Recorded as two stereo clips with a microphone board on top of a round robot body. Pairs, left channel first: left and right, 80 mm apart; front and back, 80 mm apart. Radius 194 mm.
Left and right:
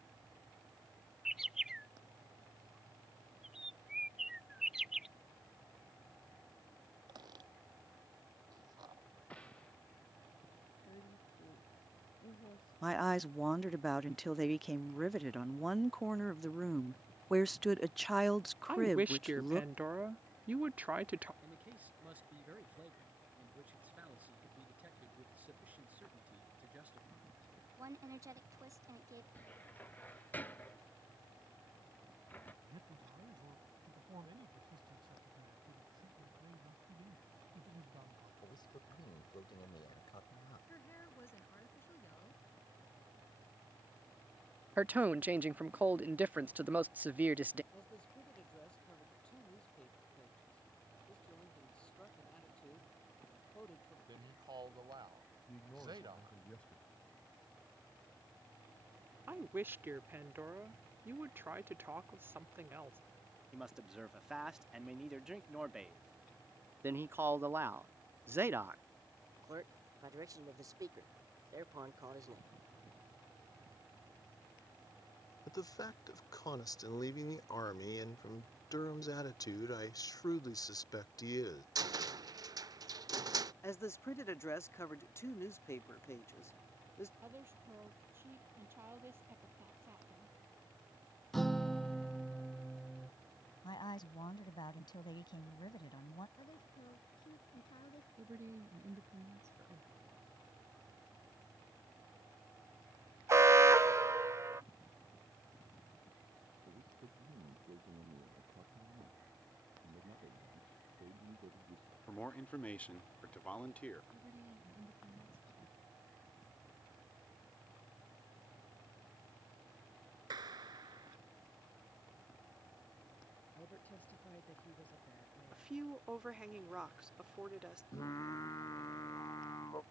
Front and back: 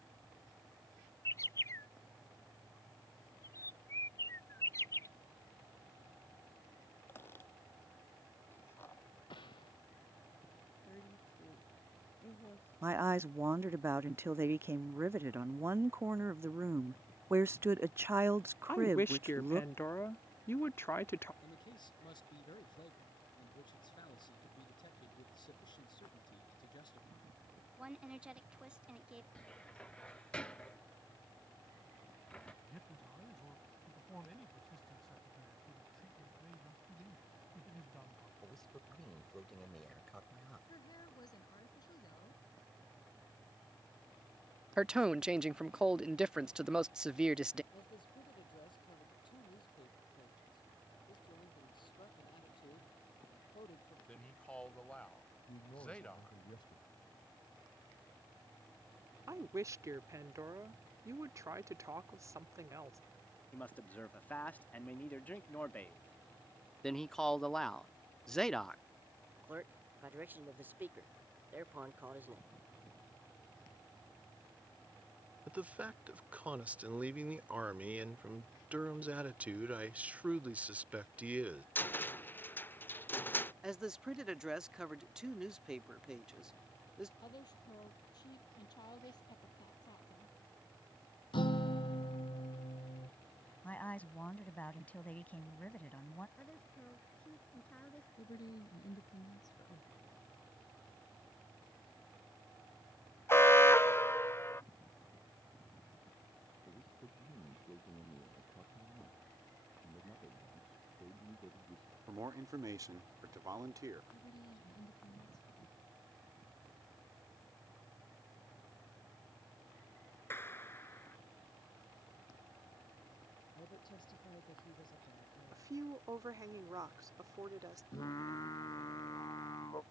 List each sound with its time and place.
1.2 s a bird: 15° right
7.1 s a squeak: 60° right
9.3 s a gunshot: 15° left
10.8 s a woman speaking: 65° left
12.8 s a woman speaking: straight behind
18.7 s a woman speaking: 35° right
21.4 s a man speaking: 20° right
27.8 s a woman speaking: 105° right
29.4 s a cupboard door: 60° left
32.6 s a man speaking: 85° right
38.4 s a man speaking: 85° left
40.7 s a woman speaking: 30° left
44.8 s a man speaking: 115° right
47.7 s a man speaking: 10° left
54.1 s a man speaking: 75° right
55.5 s a man speaking: 15° left
59.3 s a woman speaking: 145° right
63.5 s a man speaking: 20° right
66.8 s a man speaking: 75° right
69.4 s a man speaking: 120° right
75.5 s a man speaking: 110° left
81.8 s a cupboard door: 65° right
83.6 s a man speaking: 105° left
87.2 s a woman speaking: 30° right
91.3 s a guitar: 5° left
93.6 s a woman speaking: 70° left
96.4 s a woman speaking: 75° left
98.2 s a woman speaking: 35° right
103.3 s an alarm: 50° right
106.7 s a man speaking: 85° right
112.1 s a man speaking: 155° left
114.1 s a woman speaking: 30° right
120.3 s a clap: 60° right
123.5 s a woman speaking: 20° left
125.5 s a woman speaking: 165° right
127.9 s singing: 45° left